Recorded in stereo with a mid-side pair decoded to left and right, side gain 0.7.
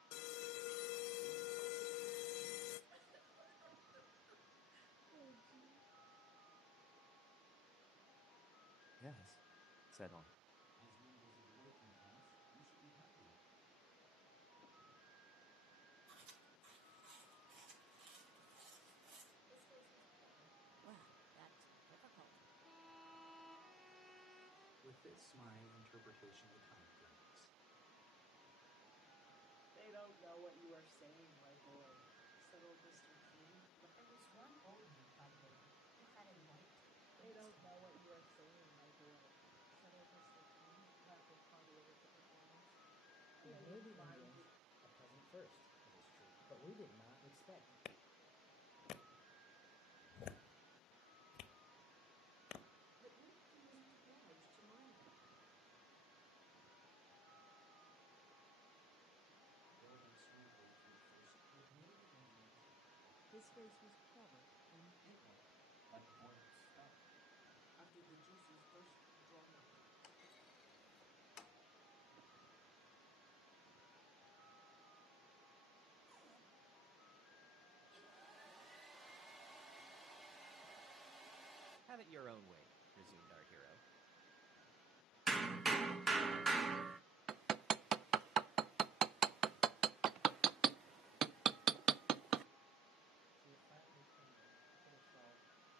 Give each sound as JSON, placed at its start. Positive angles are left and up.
{"t": 0.1, "sound": "an alarm", "azimuth_deg": 70, "distance_m": 0.7}
{"t": 2.9, "sound": "a giggle", "azimuth_deg": -50, "distance_m": 6.0}
{"t": 9.0, "sound": "a man speaking", "azimuth_deg": 10, "distance_m": 0.8}
{"t": 10.8, "sound": "a man speaking", "azimuth_deg": -10, "distance_m": 4.0}
{"t": 16.1, "sound": "chewing", "azimuth_deg": -60, "distance_m": 5.5}
{"t": 19.5, "sound": "a woman speaking", "azimuth_deg": -15, "distance_m": 5.5}
{"t": 20.9, "sound": "a woman speaking", "azimuth_deg": -70, "distance_m": 0.6}
{"t": 22.6, "sound": "a violin", "azimuth_deg": 0, "distance_m": 2.5}
{"t": 24.8, "sound": "a man speaking", "azimuth_deg": -25, "distance_m": 3.0}
{"t": 29.8, "sound": "a woman speaking", "azimuth_deg": -30, "distance_m": 2.5}
{"t": 34.0, "sound": "a woman speaking", "azimuth_deg": -20, "distance_m": 5.5}
{"t": 37.2, "sound": "a woman speaking", "azimuth_deg": -30, "distance_m": 1.5}
{"t": 43.4, "sound": "a man speaking", "azimuth_deg": 20, "distance_m": 1.2}
{"t": 47.9, "sound": "a clap", "azimuth_deg": 50, "distance_m": 0.9}
{"t": 53.0, "sound": "a woman speaking", "azimuth_deg": -50, "distance_m": 3.0}
{"t": 59.7, "sound": "a man speaking", "azimuth_deg": -60, "distance_m": 3.5}
{"t": 61.5, "sound": "a man speaking", "azimuth_deg": -15, "distance_m": 4.0}
{"t": 63.3, "sound": "a woman speaking", "azimuth_deg": -5, "distance_m": 0.9}
{"t": 65.0, "sound": "a man speaking", "azimuth_deg": -55, "distance_m": 7.0}
{"t": 67.8, "sound": "a woman speaking", "azimuth_deg": 0, "distance_m": 1.7}
{"t": 70.0, "sound": "a clunk", "azimuth_deg": 35, "distance_m": 0.9}
{"t": 76.1, "sound": "a cupboard door", "azimuth_deg": -30, "distance_m": 3.5}
{"t": 77.8, "sound": "a hair dryer", "azimuth_deg": -25, "distance_m": 2.5}
{"t": 81.9, "sound": "a man speaking", "azimuth_deg": -40, "distance_m": 0.5}
{"t": 85.3, "sound": "hammering", "azimuth_deg": -20, "distance_m": 0.9}
{"t": 87.3, "sound": "hammering", "azimuth_deg": -40, "distance_m": 0.5}
{"t": 93.4, "sound": "a man speaking", "azimuth_deg": -45, "distance_m": 1.7}